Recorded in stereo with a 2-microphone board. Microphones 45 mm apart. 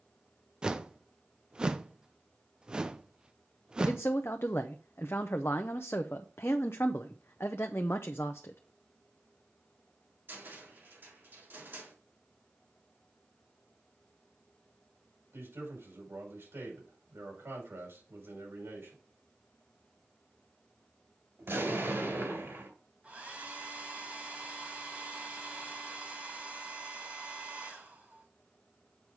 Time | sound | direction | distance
0.6 | a whoosh | 20° right (ahead or behind) | 0.5 m
3.8 | a man speaking | 70° left (ahead or behind) | 0.6 m
10.3 | a cupboard door | 50° right (ahead or behind) | 3 m
15.3 | a man speaking | 70° right (ahead or behind) | 5.5 m
21.4 | an explosion | 60° right (ahead or behind) | 3 m
23.0 | a hair dryer | 30° right (ahead or behind) | 3.5 m